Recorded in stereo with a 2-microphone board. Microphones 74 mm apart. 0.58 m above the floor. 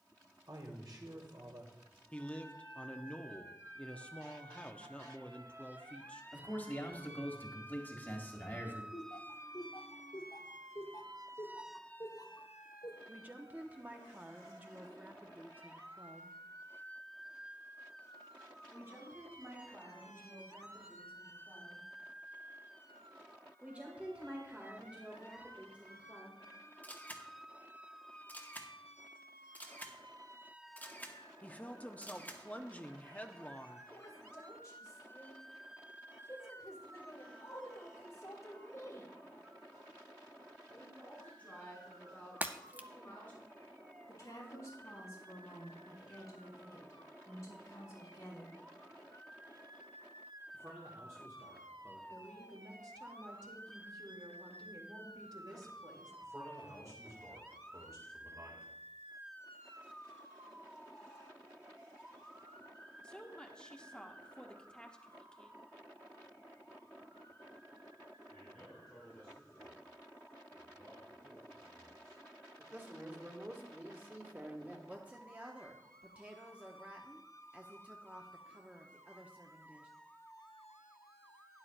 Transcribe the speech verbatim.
I am sure, Father. He lived on a knoll in a small house not more than twelve feet. Of course, the obstacles to complete success that I ever... We jumped into my car and drove rapidly to the club. We jumped into my car and drove rapidly to the club. We jumped into my car and drove rapidly to the club. He felt himself plunging headlong. I was Dochi's thing. He's with his little audio consulting me. We walked a drive of about fifty miles. The travelers paused for a moment at the edge of the thicket and took counsel together. The front of the house was dark. Oh. Billy, the next time I take you curio hunting, it won't be to this place. The front of the house was dark, closed for the night. So much she saw before the catastrophe came. The customers were mostly seafaring men. What's in the other? Potatoes au gratin? As he took off the cover of the other serving dish,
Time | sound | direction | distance
0.5 | a man speaking | 65° right (ahead or behind) | 1.8 m
2.1 | a man speaking | 15° left (ahead or behind) | 0.7 m
6.3 | a man speaking | 25° left (ahead or behind) | 1.6 m
8.9 | laughter | 55° left (ahead or behind) | 1.0 m
13.1 | a woman speaking | 20° right (ahead or behind) | 0.9 m
18.7 | a woman speaking | 35° right (ahead or behind) | 4 m
23.6 | a woman speaking | 15° right (ahead or behind) | 1.8 m
26.8 | a camera shutter | 20° left (ahead or behind) | 1.0 m
31.4 | a woman speaking | 20° left (ahead or behind) | 0.6 m
33.9 | a woman speaking | 40° left (ahead or behind) | 2 m
40.7 | a woman speaking | 20° left (ahead or behind) | 6 m
42.4 | breaking glass | 20° right (ahead or behind) | 0.6 m
44.1 | a woman speaking | 40° left (ahead or behind) | 4 m
50.5 | a man speaking | 40° right (ahead or behind) | 1.3 m
52.1 | a woman speaking | 60° right (ahead or behind) | 2 m
56.2 | a man speaking | 45° right (ahead or behind) | 1.9 m
63.0 | a woman speaking | 10° left (ahead or behind) | 0.9 m
68.3 | a man speaking | 15° left (ahead or behind) | 4.5 m
72.6 | a man speaking | 30° right (ahead or behind) | 1.6 m
74.9 | a woman speaking | 20° right (ahead or behind) | 0.7 m